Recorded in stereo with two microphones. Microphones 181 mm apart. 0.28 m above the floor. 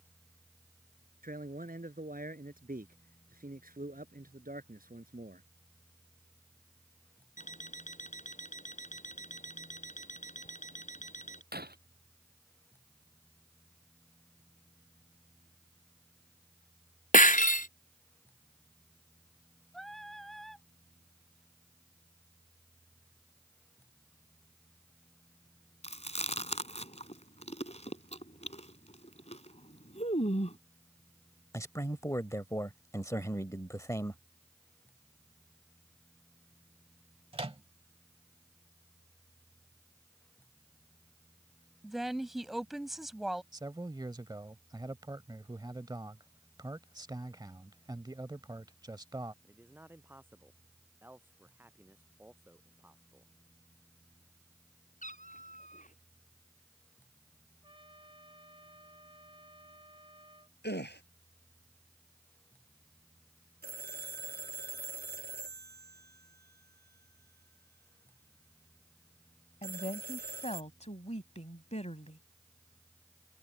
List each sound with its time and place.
1.2 s a man speaking: 55° right (ahead or behind)
7.4 s an alarm clock: 45° left (ahead or behind)
11.5 s breaking glass: 60° right (ahead or behind)
17.1 s breaking glass: 45° left (ahead or behind)
19.7 s singing: centre (ahead or behind)
25.8 s chewing: 40° left (ahead or behind)
31.5 s a man speaking: 15° left (ahead or behind)
37.3 s a microwave: 30° right (ahead or behind)
41.8 s a woman speaking: centre (ahead or behind)
43.5 s a man speaking: 25° right (ahead or behind)
49.4 s a man speaking: 10° right (ahead or behind)
55.0 s a cat meowing: 45° left (ahead or behind)
57.6 s a trumpet: 25° right (ahead or behind)
60.6 s a gasp: 70° left (ahead or behind)
63.6 s a phone ringing: 60° right (ahead or behind)
69.6 s a woman speaking: 40° left (ahead or behind)